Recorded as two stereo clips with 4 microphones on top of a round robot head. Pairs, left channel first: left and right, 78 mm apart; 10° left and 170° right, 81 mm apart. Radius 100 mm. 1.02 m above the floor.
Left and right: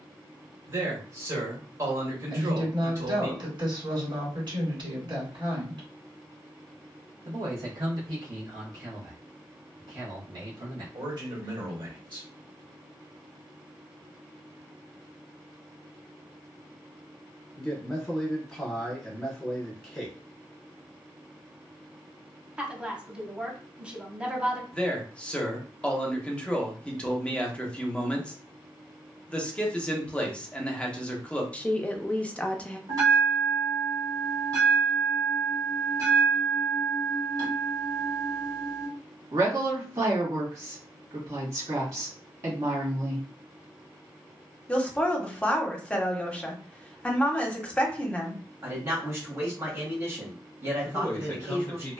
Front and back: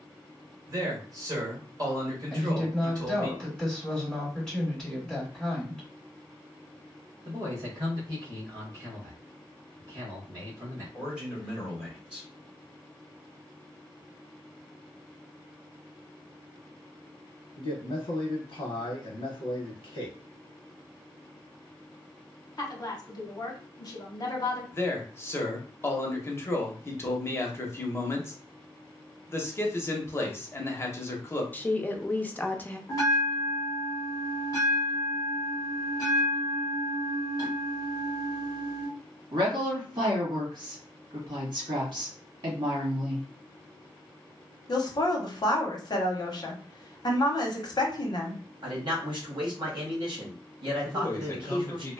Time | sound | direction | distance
0.7 | a man speaking | 135° right | 1.9 m
2.3 | a woman speaking | 80° right | 1.8 m
7.2 | a man speaking | 125° right | 1.1 m
10.9 | a man speaking | 95° right | 1.7 m
17.6 | a man speaking | 20° left | 0.8 m
22.6 | a woman speaking | 15° right | 1.1 m
24.7 | a man speaking | 25° left | 0.8 m
31.5 | a woman speaking | 40° left | 0.6 m
32.9 | a bell | 55° right | 1.1 m
39.3 | a woman speaking | 140° right | 1.4 m
44.7 | a woman speaking | 20° left | 0.9 m
48.6 | a man speaking | 145° right | 1.2 m
50.9 | a man speaking | 45° left | 0.7 m